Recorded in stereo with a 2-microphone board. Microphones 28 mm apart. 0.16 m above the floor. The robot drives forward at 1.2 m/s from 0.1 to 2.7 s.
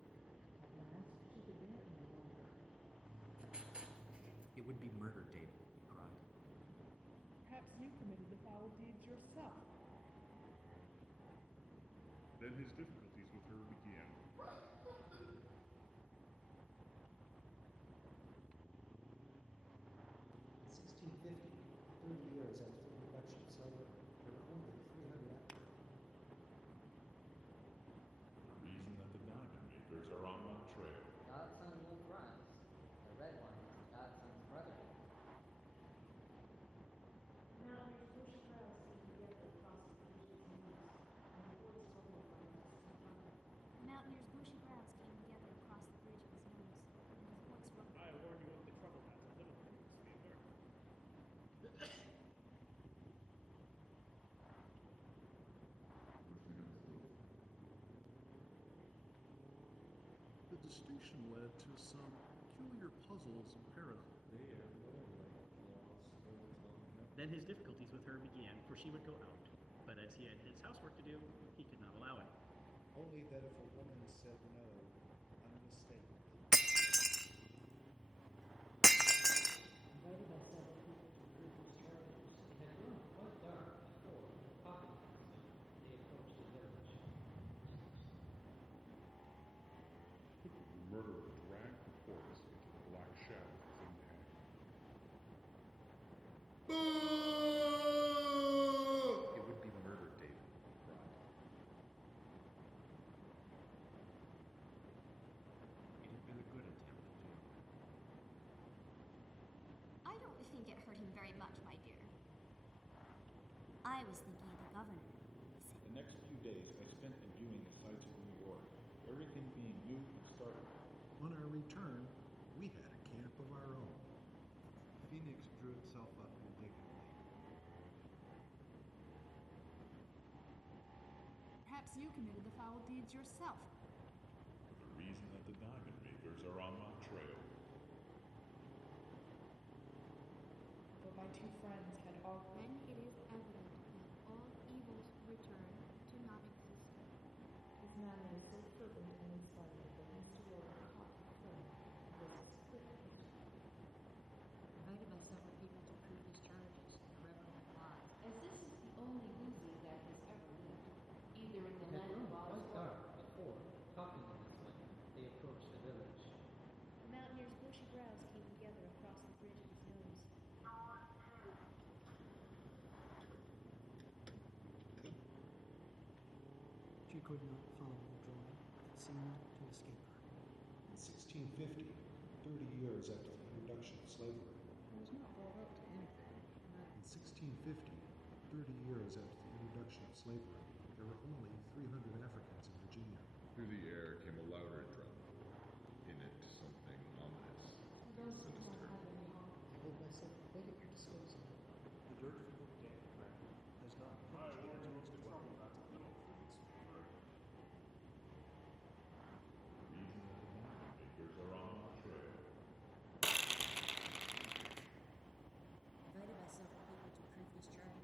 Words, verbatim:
It would be murder, David, he cried. Perhaps you committed the foul deeds yourself. Then his difficulties with her began. In sixteen fifty, thirty years after the production of silver, there were only three hundred actors. The reason that the diamond makers are on that trail. Godson's Wolf Runs. The red one is Godson's brother. Now your first trial seemed to get across the region's news, and before the silver the Mountaineers' bushy brows came together across the bridge of his nose, and his voice broke. I warned you of the trouble that the little things we learned. The distinction led to some peculiar puzzles and paradoxes. Then his difficulties with her began, for she would go out, but as he had his housework to do, he could not allow it. Only that if a woman said no, unmistakably. Invited by several people to the group of characters, it had grown quite dark before the pocket they approached the village. The murderer dragged the corpse into the black shadow of the hang. It would be murder, David, he cried. It had been a good attempt, too. I don't think it hurt him very much, my dear. I was thinking of the governor. The next few days I spent in viewing the sights of New York, everything being new and startling. On our return, we had a camp of our own. Phoenix drew itself up indignantly. Perhaps you committed the foul deeds yourself. The reason that the diamond makers are on my trail. But my two friends had all... When it is evident that all evils return to non-existence. His manner is so fervent and inspired that Mister Rowan caught the friend was quick. Invited by several people to prove his charges, the Reverend lied. And this is the only movie that has ever lived, either in the land of Oz or... dark before, talking in this land, they approached the village. The Mountaineers' bushy brows came together across the bridge of his nose. She could not follow the drawing. It seemed to escape her. In sixteen fifty, thirty years after the introduction of slavery, I was not brought up to anything. In sixteen fifty, thirty years after the introduction of slavery, there were only three hundred Africans in Virginia. Through the air came a louder drum. In it, something ominous and sinister. I hold myself quite at your disposal. The dirt from the day has not I warned you of the trouble that the little things we learned. The reason that the diamond makers are on our trail. Invited by several people to prove his charges.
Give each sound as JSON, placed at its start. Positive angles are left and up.
{"t": 0.6, "sound": "a woman speaking", "side_deg": -70, "distance_m": 3.5}
{"t": 3.0, "sound": "writing", "side_deg": -35, "distance_m": 2.5}
{"t": 4.6, "sound": "a man speaking", "side_deg": -10, "distance_m": 1.5}
{"t": 7.4, "sound": "a woman speaking", "side_deg": -65, "distance_m": 3.0}
{"t": 12.4, "sound": "a man speaking", "side_deg": 45, "distance_m": 2.5}
{"t": 14.4, "sound": "laughter", "side_deg": -65, "distance_m": 7.5}
{"t": 20.6, "sound": "a man speaking", "side_deg": 10, "distance_m": 6.5}
{"t": 25.5, "sound": "crushing", "side_deg": 40, "distance_m": 1.2}
{"t": 28.4, "sound": "a man speaking", "side_deg": -5, "distance_m": 5.0}
{"t": 31.1, "sound": "a man speaking", "side_deg": 65, "distance_m": 6.0}
{"t": 37.5, "sound": "a woman speaking", "side_deg": 60, "distance_m": 8.5}
{"t": 43.8, "sound": "a woman speaking", "side_deg": -15, "distance_m": 1.2}
{"t": 47.9, "sound": "a man speaking", "side_deg": -65, "distance_m": 3.0}
{"t": 51.6, "sound": "a sneeze", "side_deg": 25, "distance_m": 2.5}
{"t": 56.2, "sound": "a man speaking", "side_deg": 65, "distance_m": 8.0}
{"t": 60.5, "sound": "a man speaking", "side_deg": -15, "distance_m": 1.5}
{"t": 64.2, "sound": "a man speaking", "side_deg": 10, "distance_m": 2.5}
{"t": 67.2, "sound": "a man speaking", "side_deg": -40, "distance_m": 2.0}
{"t": 72.9, "sound": "a man speaking", "side_deg": 20, "distance_m": 3.0}
{"t": 76.5, "sound": "breaking glass", "side_deg": -15, "distance_m": 0.8}
{"t": 79.9, "sound": "a woman speaking", "side_deg": -70, "distance_m": 3.5}
{"t": 82.5, "sound": "a man speaking", "side_deg": 60, "distance_m": 4.5}
{"t": 86.6, "sound": "tapping", "side_deg": -50, "distance_m": 8.0}
{"t": 90.4, "sound": "a man speaking", "side_deg": 45, "distance_m": 3.0}
{"t": 96.7, "sound": "a scream", "side_deg": 0, "distance_m": 3.0}
{"t": 99.3, "sound": "a man speaking", "side_deg": 50, "distance_m": 2.5}
{"t": 106.0, "sound": "a man speaking", "side_deg": -25, "distance_m": 1.3}
{"t": 110.0, "sound": "a woman speaking", "side_deg": 20, "distance_m": 1.2}
{"t": 113.8, "sound": "a woman speaking", "side_deg": 0, "distance_m": 1.1}
{"t": 115.8, "sound": "a man speaking", "side_deg": 45, "distance_m": 3.5}
{"t": 121.2, "sound": "a man speaking", "side_deg": -25, "distance_m": 1.9}
{"t": 125.0, "sound": "a man speaking", "side_deg": 30, "distance_m": 1.5}
{"t": 131.7, "sound": "a woman speaking", "side_deg": 5, "distance_m": 1.1}
{"t": 134.7, "sound": "a man speaking", "side_deg": 5, "distance_m": 3.0}
{"t": 141.0, "sound": "a woman speaking", "side_deg": 15, "distance_m": 4.5}
{"t": 142.5, "sound": "a woman speaking", "side_deg": -40, "distance_m": 1.6}
{"t": 147.8, "sound": "a woman speaking", "side_deg": 60, "distance_m": 5.0}
{"t": 154.8, "sound": "a woman speaking", "side_deg": -40, "distance_m": 1.9}
{"t": 158.2, "sound": "a woman speaking", "side_deg": 40, "distance_m": 4.5}
{"t": 161.8, "sound": "a man speaking", "side_deg": -40, "distance_m": 3.0}
{"t": 167.0, "sound": "a woman speaking", "side_deg": 35, "distance_m": 3.0}
{"t": 170.6, "sound": "a sliding door", "side_deg": -35, "distance_m": 0.5}
{"t": 177.1, "sound": "a man speaking", "side_deg": 20, "distance_m": 1.2}
{"t": 180.9, "sound": "a man speaking", "side_deg": 15, "distance_m": 4.5}
{"t": 184.9, "sound": "a woman speaking", "side_deg": 25, "distance_m": 2.5}
{"t": 186.9, "sound": "a man speaking", "side_deg": -5, "distance_m": 1.9}
{"t": 193.6, "sound": "a man speaking", "side_deg": -40, "distance_m": 2.5}
{"t": 198.1, "sound": "a woman speaking", "side_deg": 75, "distance_m": 6.0}
{"t": 199.7, "sound": "a man speaking", "side_deg": 35, "distance_m": 3.5}
{"t": 202.1, "sound": "a man speaking", "side_deg": -10, "distance_m": 4.0}
{"t": 204.3, "sound": "a man speaking", "side_deg": -10, "distance_m": 6.0}
{"t": 209.6, "sound": "a man speaking", "side_deg": 40, "distance_m": 3.5}
{"t": 213.2, "sound": "a rattle", "side_deg": -15, "distance_m": 0.8}
{"t": 216.0, "sound": "a woman speaking", "side_deg": 10, "distance_m": 3.0}